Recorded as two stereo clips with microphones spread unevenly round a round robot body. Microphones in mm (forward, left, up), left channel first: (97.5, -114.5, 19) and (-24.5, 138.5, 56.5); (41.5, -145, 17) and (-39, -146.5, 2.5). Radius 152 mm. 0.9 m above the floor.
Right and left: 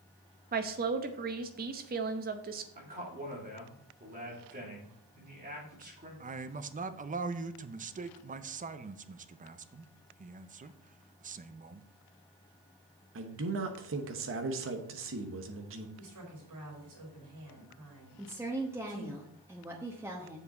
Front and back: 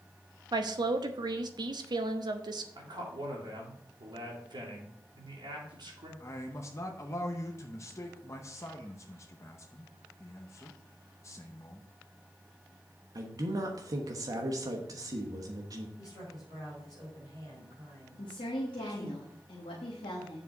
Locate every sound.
0.5 s a woman speaking: 175° left, 0.8 m
2.8 s a man speaking: straight behind, 3 m
6.2 s a man speaking: 60° left, 0.6 m
13.2 s a man speaking: 160° left, 1.1 m
16.0 s a woman speaking: 120° left, 4.5 m
18.2 s a woman speaking: 35° left, 1.0 m